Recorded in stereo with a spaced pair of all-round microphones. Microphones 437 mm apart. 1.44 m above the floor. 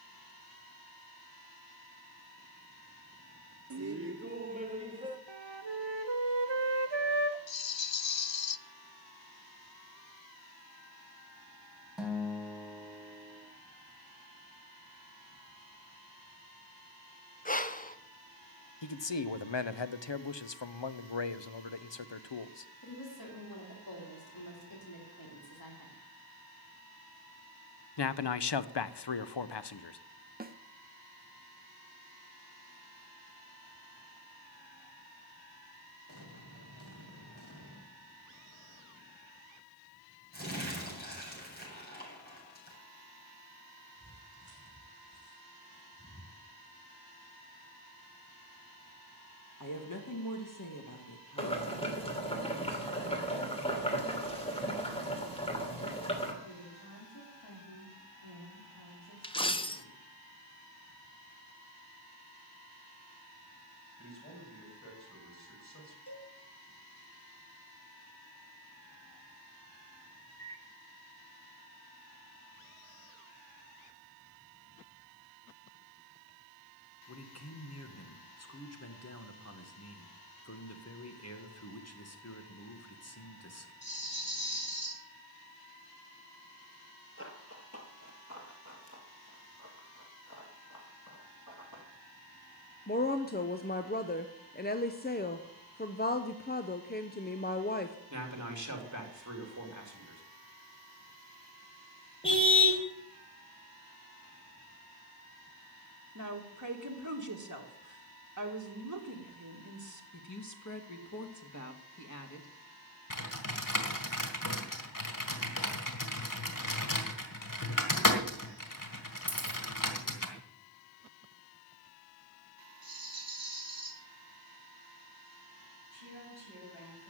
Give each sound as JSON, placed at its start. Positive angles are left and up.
{"t": 3.7, "sound": "laughter", "side_deg": -40, "distance_m": 0.6}
{"t": 5.3, "sound": "a flute", "side_deg": -75, "distance_m": 1.0}
{"t": 7.5, "sound": "a rattle", "side_deg": 80, "distance_m": 0.6}
{"t": 12.0, "sound": "a guitar", "side_deg": 0, "distance_m": 2.5}
{"t": 17.4, "sound": "breathing", "side_deg": 20, "distance_m": 0.8}
{"t": 18.8, "sound": "a man speaking", "side_deg": 75, "distance_m": 0.8}
{"t": 22.8, "sound": "a woman speaking", "side_deg": 55, "distance_m": 3.0}
{"t": 28.0, "sound": "a man speaking", "side_deg": 65, "distance_m": 0.6}
{"t": 30.4, "sound": "a snare drum", "side_deg": -20, "distance_m": 0.6}
{"t": 36.1, "sound": "an explosion", "side_deg": 60, "distance_m": 2.0}
{"t": 40.3, "sound": "crumpling", "side_deg": 20, "distance_m": 7.5}
{"t": 44.0, "sound": "footsteps", "side_deg": 25, "distance_m": 3.5}
{"t": 49.6, "sound": "a woman speaking", "side_deg": 45, "distance_m": 1.8}
{"t": 51.4, "sound": "boiling", "side_deg": 15, "distance_m": 2.5}
{"t": 56.4, "sound": "a woman speaking", "side_deg": 60, "distance_m": 4.5}
{"t": 59.2, "sound": "a dropped coin", "side_deg": 10, "distance_m": 0.8}
{"t": 64.0, "sound": "a man speaking", "side_deg": 30, "distance_m": 5.5}
{"t": 66.1, "sound": "a cowbell", "side_deg": 30, "distance_m": 6.0}
{"t": 70.4, "sound": "a microwave", "side_deg": 30, "distance_m": 3.5}
{"t": 77.1, "sound": "a man speaking", "side_deg": 35, "distance_m": 1.8}
{"t": 83.8, "sound": "a rattle", "side_deg": 15, "distance_m": 8.0}
{"t": 87.2, "sound": "running footsteps", "side_deg": 30, "distance_m": 2.0}
{"t": 92.9, "sound": "a woman speaking", "side_deg": 20, "distance_m": 0.7}
{"t": 98.1, "sound": "a man speaking", "side_deg": -40, "distance_m": 3.0}
{"t": 102.2, "sound": "a car horn", "side_deg": 10, "distance_m": 3.0}
{"t": 106.2, "sound": "a woman speaking", "side_deg": -40, "distance_m": 2.0}
{"t": 110.1, "sound": "a woman speaking", "side_deg": 40, "distance_m": 1.6}
{"t": 113.1, "sound": "typing on a keyboard", "side_deg": 45, "distance_m": 1.8}
{"t": 119.3, "sound": "a dropped coin", "side_deg": 5, "distance_m": 2.5}
{"t": 122.8, "sound": "a rattle", "side_deg": -50, "distance_m": 3.0}
{"t": 125.9, "sound": "a woman speaking", "side_deg": 85, "distance_m": 7.0}